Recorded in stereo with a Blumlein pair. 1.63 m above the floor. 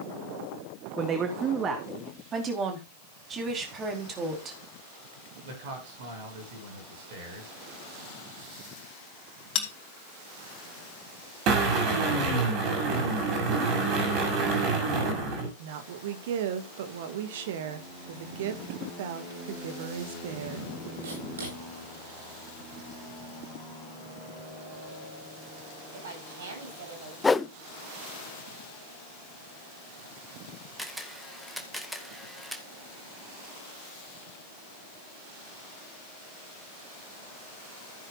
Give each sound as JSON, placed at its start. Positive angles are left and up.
{"t": 1.0, "sound": "a man speaking", "azimuth_deg": -25, "distance_m": 2.0}
{"t": 2.3, "sound": "a woman speaking", "azimuth_deg": -25, "distance_m": 4.0}
{"t": 5.4, "sound": "a man speaking", "azimuth_deg": -55, "distance_m": 8.0}
{"t": 9.6, "sound": "a bell", "azimuth_deg": 40, "distance_m": 3.5}
{"t": 11.5, "sound": "a drill", "azimuth_deg": -40, "distance_m": 6.5}
{"t": 15.6, "sound": "a woman speaking", "azimuth_deg": -55, "distance_m": 2.0}
{"t": 21.0, "sound": "writing", "azimuth_deg": -65, "distance_m": 9.0}
{"t": 25.9, "sound": "a woman speaking", "azimuth_deg": -60, "distance_m": 9.5}
{"t": 27.2, "sound": "a whoosh", "azimuth_deg": 10, "distance_m": 0.6}
{"t": 30.8, "sound": "a camera shutter", "azimuth_deg": -5, "distance_m": 2.0}